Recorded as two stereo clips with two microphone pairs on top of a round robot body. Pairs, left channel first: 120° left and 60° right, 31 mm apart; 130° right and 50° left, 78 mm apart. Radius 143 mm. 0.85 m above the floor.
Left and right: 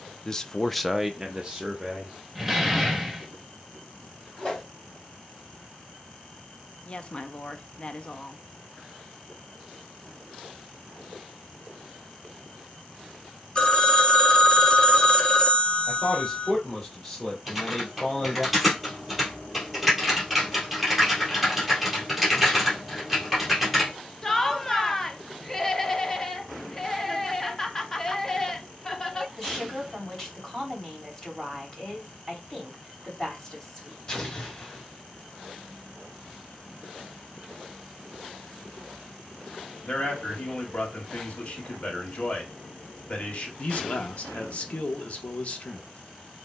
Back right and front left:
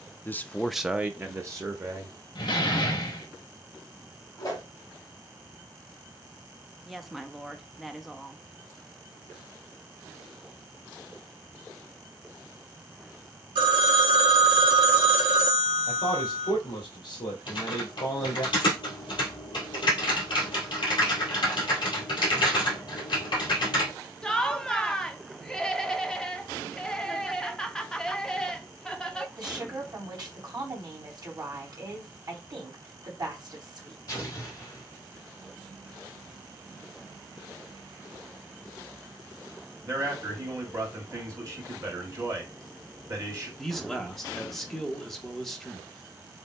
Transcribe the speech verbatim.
this foresight and this survey. Yes, my lord, that is all. I thought his foot must have slipped and that he'd fallen down. Donut! The sugar from which the common name is derived is, I think, the best of sweet. Thereafter, he only brought them things which he could better enjoy. That is, should these last, had skill as well as strength.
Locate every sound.
0.2 s a man speaking: 160° left, 0.7 m; by 2.2 s 10° left, 1.3 m
2.4 s a door slam: 150° right, 1.1 m
4.4 s a whoosh: straight behind, 2.5 m
6.8 s a woman speaking: 120° left, 0.7 m
13.6 s a phone ringing: 60° left, 0.8 m
15.9 s a man speaking: 150° right, 3 m
17.5 s typing on a keyboard: 150° right, 3 m
24.2 s laughter: 130° left, 0.9 m
29.4 s a woman speaking: 50° left, 2.5 m
34.1 s an explosion: 175° right, 4 m
39.8 s a man speaking: 85° left, 1.9 m
43.6 s a man speaking: 135° left, 1.3 m